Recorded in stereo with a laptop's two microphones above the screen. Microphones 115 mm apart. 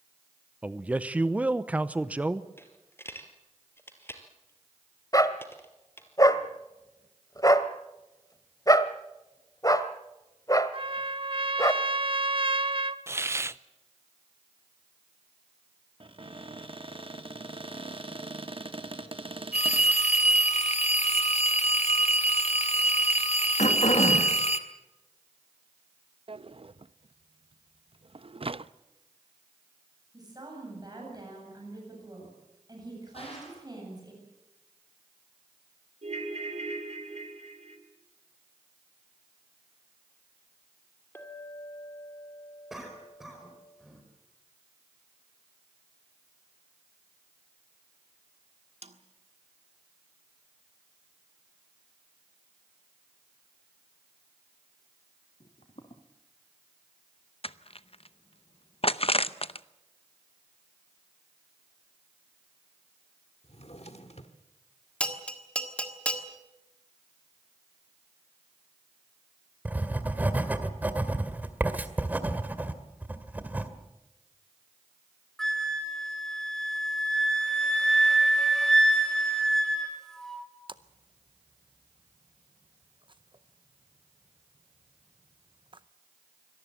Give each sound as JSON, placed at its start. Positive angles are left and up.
{"t": 0.6, "sound": "a man speaking", "side_deg": -15, "distance_m": 0.8}
{"t": 2.6, "sound": "a dropped coin", "side_deg": 20, "distance_m": 1.8}
{"t": 5.1, "sound": "a dog barking", "side_deg": 30, "distance_m": 1.5}
{"t": 10.7, "sound": "a trumpet", "side_deg": -45, "distance_m": 0.9}
{"t": 13.1, "sound": "a hiss", "side_deg": -25, "distance_m": 0.5}
{"t": 16.0, "sound": "a cupboard door", "side_deg": -50, "distance_m": 1.1}
{"t": 19.5, "sound": "a phone ringing", "side_deg": 65, "distance_m": 1.7}
{"t": 23.6, "sound": "throat clearing", "side_deg": 75, "distance_m": 2.0}
{"t": 26.3, "sound": "a drawer", "side_deg": -50, "distance_m": 0.6}
{"t": 30.1, "sound": "a woman speaking", "side_deg": -35, "distance_m": 8.5}
{"t": 33.1, "sound": "a gunshot", "side_deg": 55, "distance_m": 7.0}
{"t": 36.0, "sound": "a ringtone", "side_deg": -65, "distance_m": 3.5}
{"t": 41.1, "sound": "a clink", "side_deg": 20, "distance_m": 2.0}
{"t": 42.7, "sound": "a cough", "side_deg": -5, "distance_m": 4.5}
{"t": 48.8, "sound": "a snare drum", "side_deg": -60, "distance_m": 1.4}
{"t": 55.4, "sound": "footsteps", "side_deg": 55, "distance_m": 3.0}
{"t": 57.4, "sound": "crushing", "side_deg": 55, "distance_m": 0.7}
{"t": 63.4, "sound": "a drawer", "side_deg": 60, "distance_m": 1.5}
{"t": 65.0, "sound": "a bell", "side_deg": 10, "distance_m": 1.4}
{"t": 69.7, "sound": "writing", "side_deg": -15, "distance_m": 2.0}
{"t": 75.4, "sound": "a flute", "side_deg": 5, "distance_m": 2.0}
{"t": 80.7, "sound": "a splash", "side_deg": -45, "distance_m": 0.6}